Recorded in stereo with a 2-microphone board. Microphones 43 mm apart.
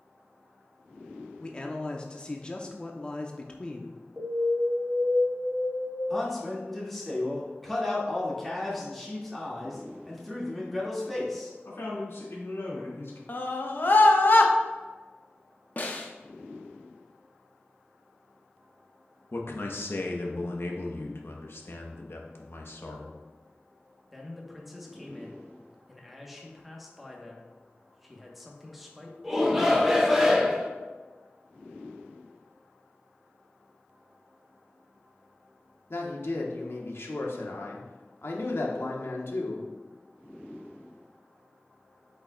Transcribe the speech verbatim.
We analyze to see just what lies between. Hans went into the stable, cut out all the calves and sheep's eyes, and threw them in Gretel's face. I found him sitting alone in his cave. Ah! What can I say that will enable you to understand the depth of my sorrow? Then the princess came in, and as she passed by them, she had something spiteful. That he did, you may be sure, said I. I knew that blind man too.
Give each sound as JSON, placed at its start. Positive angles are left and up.
{"t": 1.4, "sound": "a man speaking", "side_deg": 25, "distance_m": 0.6}
{"t": 4.2, "sound": "an alarm", "side_deg": -15, "distance_m": 1.8}
{"t": 6.1, "sound": "a man speaking", "side_deg": 5, "distance_m": 2.0}
{"t": 11.7, "sound": "a man speaking", "side_deg": 70, "distance_m": 2.0}
{"t": 13.3, "sound": "a scream", "side_deg": 45, "distance_m": 0.8}
{"t": 15.8, "sound": "a snare drum", "side_deg": 35, "distance_m": 0.8}
{"t": 19.3, "sound": "a man speaking", "side_deg": 65, "distance_m": 1.0}
{"t": 24.1, "sound": "a man speaking", "side_deg": 0, "distance_m": 1.1}
{"t": 29.2, "sound": "a shout", "side_deg": -5, "distance_m": 1.5}
{"t": 35.9, "sound": "a man speaking", "side_deg": 70, "distance_m": 1.1}